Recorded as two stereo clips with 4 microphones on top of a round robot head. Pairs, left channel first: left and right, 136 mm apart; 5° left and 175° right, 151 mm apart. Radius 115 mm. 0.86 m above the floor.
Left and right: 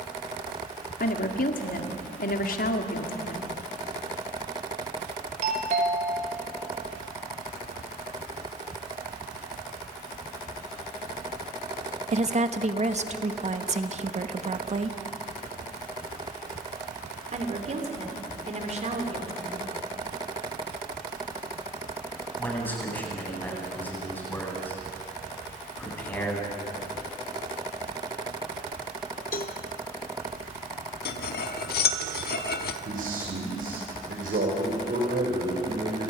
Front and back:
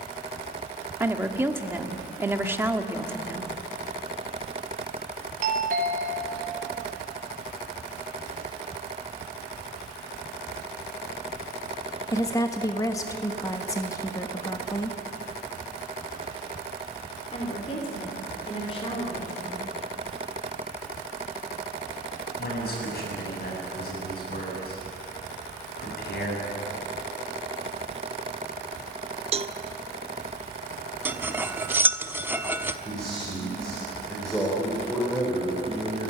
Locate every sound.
1.0 s a woman speaking: 110° left, 1.8 m
5.4 s a doorbell: 135° right, 3 m
12.1 s a woman speaking: 65° right, 1.3 m
17.3 s a woman speaking: 55° right, 3 m
22.4 s a man speaking: 15° left, 8.5 m
29.3 s a cowbell: 140° left, 0.6 m
31.1 s cutlery clinking: 105° left, 1.0 m
32.9 s a man speaking: 85° right, 4.5 m